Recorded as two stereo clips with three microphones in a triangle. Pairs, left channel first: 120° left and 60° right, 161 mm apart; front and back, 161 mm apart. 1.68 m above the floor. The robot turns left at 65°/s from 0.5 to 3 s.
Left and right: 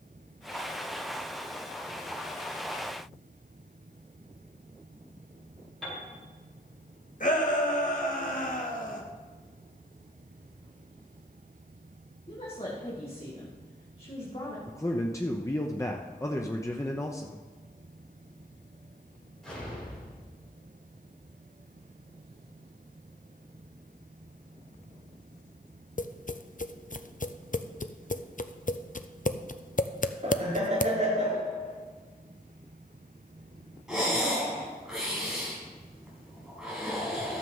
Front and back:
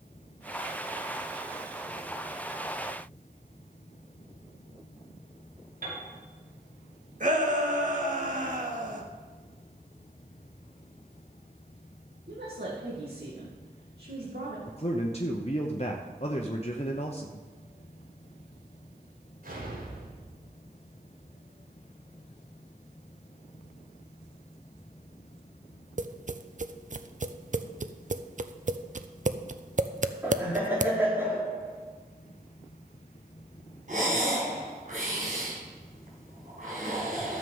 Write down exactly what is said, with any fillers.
You must let Peggy see them. She's brought them. Clernan, too, reeled back. Others were driven in also.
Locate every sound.
5.8 s a piano: 150° right, 5 m
7.2 s a shout: 150° left, 1.5 m
12.3 s a woman speaking: 170° left, 2 m
14.7 s a man speaking: 50° left, 0.8 m
19.4 s an explosion: 155° right, 5 m
26.0 s tapping: 150° left, 0.5 m
30.2 s laughter: 105° right, 4 m
33.9 s breathing: 145° right, 4.5 m